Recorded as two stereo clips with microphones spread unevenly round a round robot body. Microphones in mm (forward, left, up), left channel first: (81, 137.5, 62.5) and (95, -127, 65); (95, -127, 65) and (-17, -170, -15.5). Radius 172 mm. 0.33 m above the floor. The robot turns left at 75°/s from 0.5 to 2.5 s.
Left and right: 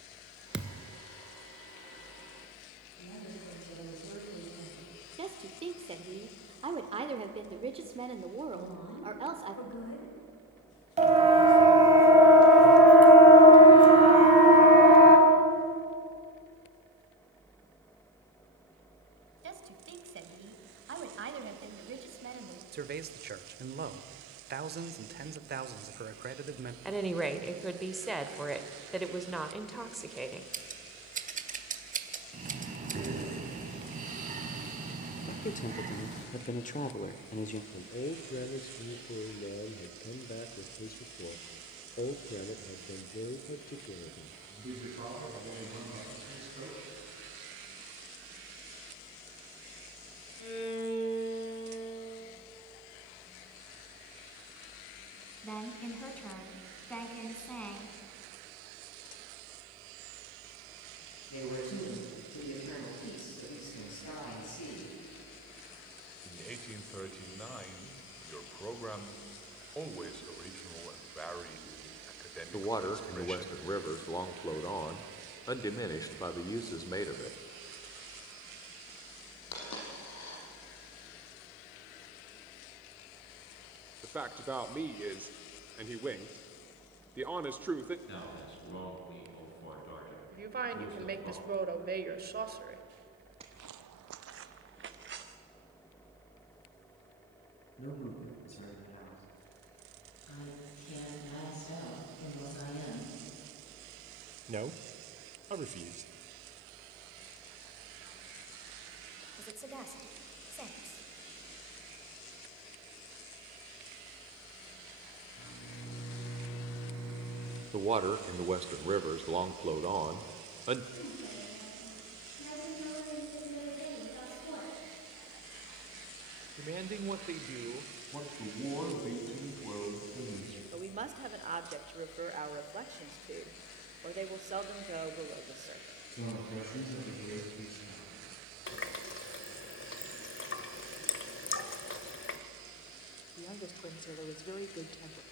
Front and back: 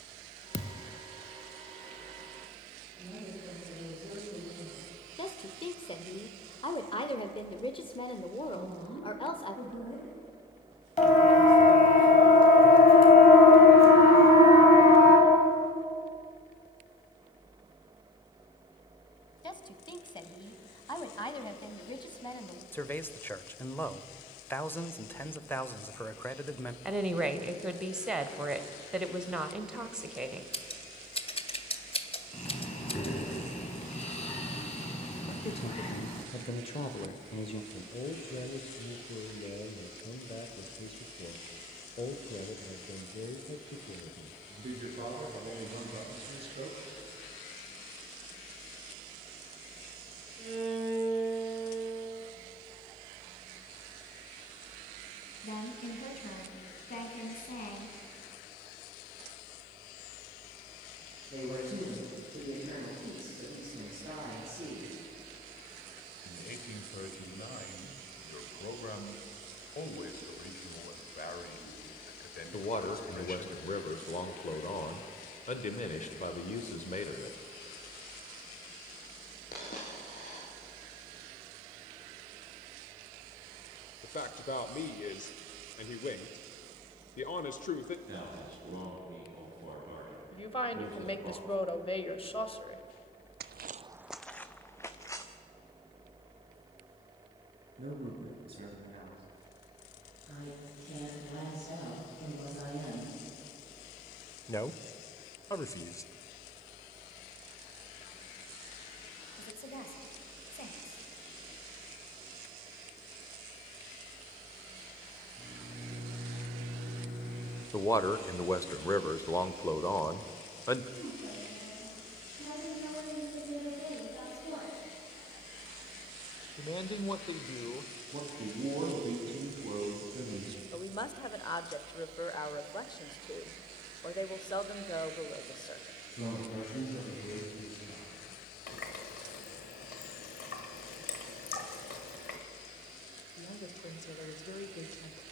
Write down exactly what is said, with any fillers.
Just to think, said he, I would either have been the richest man in the world, or else I would... Just to think, said he, I would either have been the richest man in the world... Surveys the church, and lo, thousands and tens of thousands of her accredited men... At any rate, it could be said for it that it was not intoxicating. Had been a traveler, ranging from old credit equal low had come back with his report. Old credit has been very particular. Did your father have any known about the street scope? Then, in her turn, Franklin sang. They were doomed to the eternal peace of eastern sky and sea. In eighteen thirty-nine, your program, always original and varying academic... The waters from the western rivers long flowed on, undiminished by the uses made of it. The fact about me is, and he winked, the honest truth it... No, it's wrong, we hope for our... You find you can make this world obey your sorcery. No movement is heard now. I can't myself in what I am. No, I refuse. Is it sagacity? Sense? The water in the western rivers long flowed on, un- demanding what they do. What the war of eighteen twelve is. But we must have an object to refer our reflections to, or they will seldom go below the surface. So impressions of the great sky. The youngest twin sailor is very good-tempered.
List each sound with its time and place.
0.5 s a thud: straight ahead, 1.1 m; by 1.0 s 35° right, 1.1 m
3.0 s a woman speaking: 110° left, 9.5 m
5.2 s a woman speaking: 60° right, 1.3 m
8.5 s a woman speaking: 105° left, 2 m
11.0 s a siren: 25° right, 3.5 m; by 15.2 s 45° left, 3.5 m
19.4 s a woman speaking: 50° right, 2 m
22.7 s a man speaking: 100° right, 1.0 m
26.9 s a woman speaking: 175° right, 1.2 m
30.5 s scissors: 50° right, 1.7 m
32.3 s breathing: 30° right, 3 m
35.2 s a man speaking: 95° left, 0.9 m
37.7 s a man speaking: 100° left, 1.0 m
44.5 s a man speaking: 160° right, 5.5 m
50.4 s a violin: 90° left, 6.5 m
55.4 s a woman speaking: 10° left, 3.5 m
61.3 s a man speaking: 130° left, 8 m
66.2 s a man speaking: 5° left, 2 m
72.5 s a man speaking: 50° left, 1.1 m
79.5 s a dropped coin: 70° left, 5 m
84.0 s a man speaking: 10° right, 0.9 m
88.1 s a man speaking: 145° left, 4.5 m
90.3 s a woman speaking: 45° right, 2.0 m
93.4 s footsteps: 160° right, 0.6 m; by 95.3 s 40° right, 2.5 m
97.8 s a man speaking: 165° left, 3.5 m
100.3 s a woman speaking: 75° left, 8.5 m
104.5 s a man speaking: 100° right, 0.9 m
109.4 s a woman speaking: 5° left, 2 m
115.4 s a microwave: 130° left, 2.5 m
117.7 s a man speaking: 105° right, 1.0 m
120.9 s a woman speaking: 75° left, 7.5 m
126.6 s a man speaking: 65° right, 1.1 m
128.1 s a man speaking: straight behind, 3 m
130.7 s a woman speaking: 75° right, 1.2 m
136.1 s a man speaking: 40° left, 7.5 m
138.7 s a running tap: 65° left, 1.3 m
143.4 s a woman speaking: 50° left, 1.2 m